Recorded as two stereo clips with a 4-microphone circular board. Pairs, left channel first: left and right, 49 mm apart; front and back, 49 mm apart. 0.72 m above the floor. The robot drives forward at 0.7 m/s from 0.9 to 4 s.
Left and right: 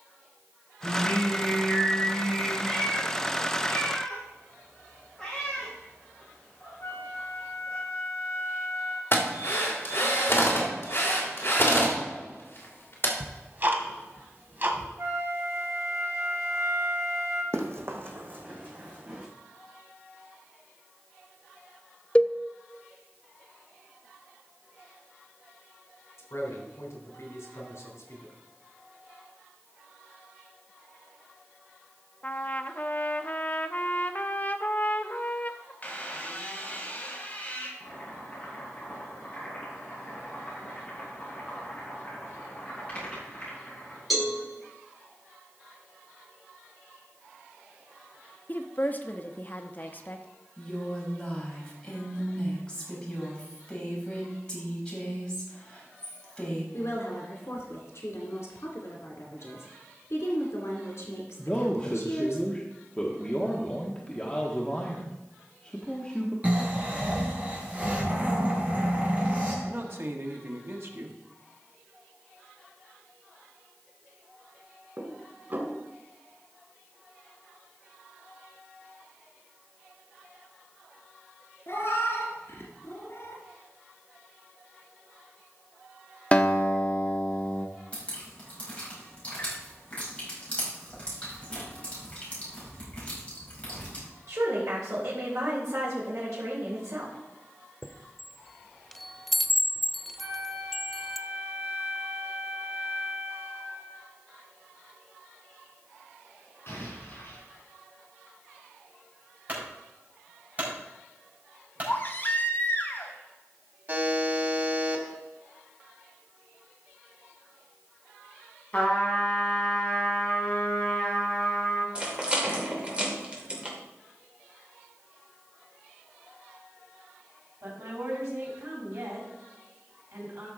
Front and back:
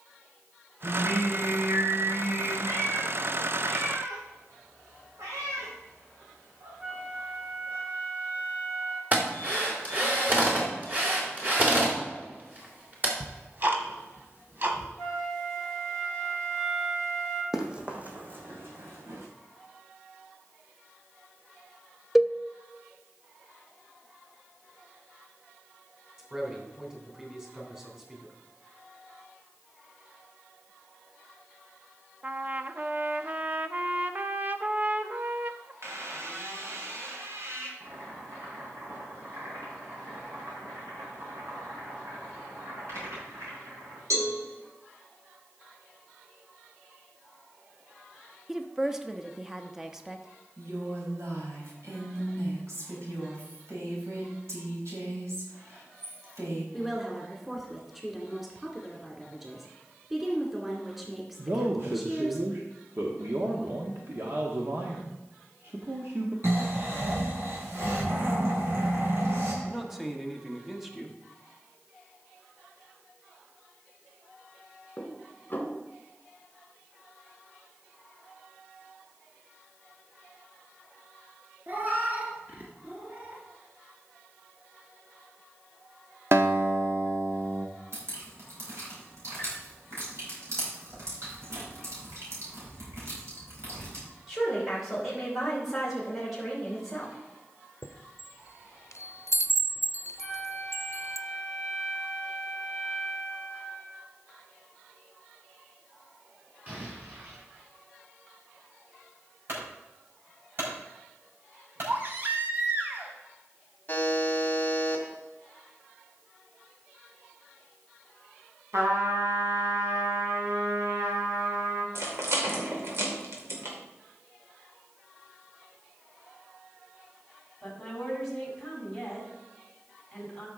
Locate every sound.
0.8 s singing: 155° left, 4.5 m; by 2.5 s 160° left, 5.5 m
2.6 s a cat meowing: 170° left, 3.5 m
6.8 s a flute: 125° left, 2.5 m
9.1 s a drill: 125° left, 3 m
13.2 s ticking: 135° right, 1.4 m
15.0 s a flute: 80° right, 3.5 m
17.5 s running footsteps: 100° right, 1.6 m; by 19.3 s 155° right, 3 m
22.1 s a cowbell: 105° left, 0.6 m
26.2 s a man speaking: 105° left, 3 m
32.2 s a trumpet: 135° left, 0.6 m
35.8 s a squeak: 150° left, 2 m
37.8 s boiling: 155° left, 5.5 m
44.1 s a cowbell: 175° right, 5 m
48.5 s a woman speaking: 105° left, 0.9 m
50.6 s a woman speaking: 165° left, 4.5 m
56.7 s a woman speaking: 95° left, 2 m
61.4 s a man speaking: 160° left, 1.2 m
66.4 s snoring: 150° right, 3 m
69.6 s a man speaking: 95° right, 1.4 m
75.0 s dishes clattering: 50° right, 2.5 m
81.7 s a cat meowing: 125° left, 2 m
86.3 s a guitar: 155° left, 1.0 m
87.9 s dripping: 155° left, 5 m
94.3 s a woman speaking: 95° right, 3 m
97.8 s a chime: straight ahead, 0.7 m
100.2 s a flute: 75° right, 3 m
106.7 s an explosion: 130° left, 5.5 m
109.5 s a clunk: 145° right, 5 m
111.8 s a baby crying: 135° left, 1.3 m
113.9 s a buzzer: 45° right, 1.8 m
118.7 s a trumpet: 155° left, 2.5 m
122.0 s a rattle: 155° right, 2.5 m
127.6 s a woman speaking: 85° right, 4.5 m